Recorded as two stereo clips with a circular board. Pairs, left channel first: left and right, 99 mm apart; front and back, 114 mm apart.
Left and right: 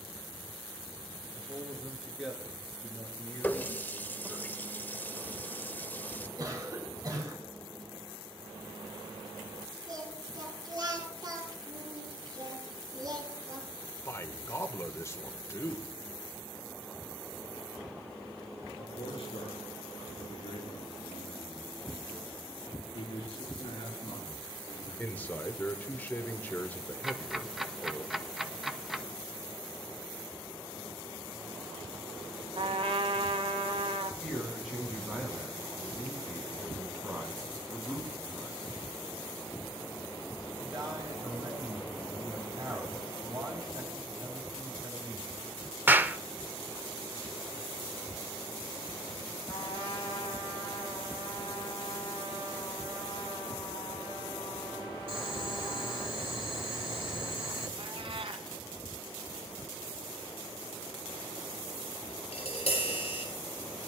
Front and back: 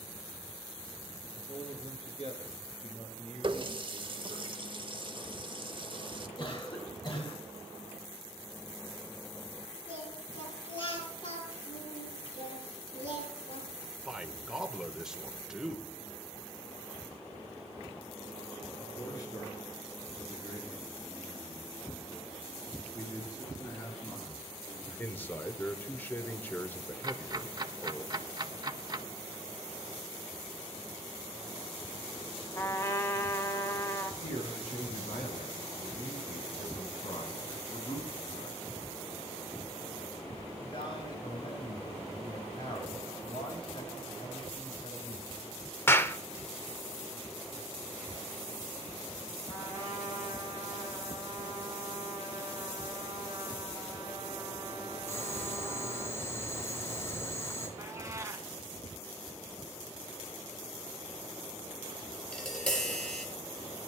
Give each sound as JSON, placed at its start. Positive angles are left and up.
{"t": 1.3, "sound": "a man speaking", "azimuth_deg": 0, "distance_m": 5.0}
{"t": 3.4, "sound": "a running tap", "azimuth_deg": 155, "distance_m": 0.7}
{"t": 6.4, "sound": "a cough", "azimuth_deg": -40, "distance_m": 4.0}
{"t": 9.9, "sound": "singing", "azimuth_deg": -45, "distance_m": 7.5}
{"t": 13.8, "sound": "a man speaking", "azimuth_deg": 105, "distance_m": 1.0}
{"t": 18.8, "sound": "a man speaking", "azimuth_deg": 60, "distance_m": 5.5}
{"t": 25.0, "sound": "a man speaking", "azimuth_deg": 45, "distance_m": 0.9}
{"t": 27.0, "sound": "ticking", "azimuth_deg": -175, "distance_m": 0.5}
{"t": 32.5, "sound": "a trumpet", "azimuth_deg": -65, "distance_m": 1.0}
{"t": 34.2, "sound": "a man speaking", "azimuth_deg": -10, "distance_m": 4.0}
{"t": 40.6, "sound": "a man speaking", "azimuth_deg": -40, "distance_m": 8.0}
{"t": 45.9, "sound": "a clap", "azimuth_deg": -45, "distance_m": 0.6}
{"t": 49.5, "sound": "a trumpet", "azimuth_deg": 30, "distance_m": 7.0}
{"t": 55.1, "sound": "boiling", "azimuth_deg": -65, "distance_m": 4.0}
{"t": 57.8, "sound": "a cat meowing", "azimuth_deg": -115, "distance_m": 1.1}
{"t": 62.3, "sound": "tapping", "azimuth_deg": 80, "distance_m": 5.0}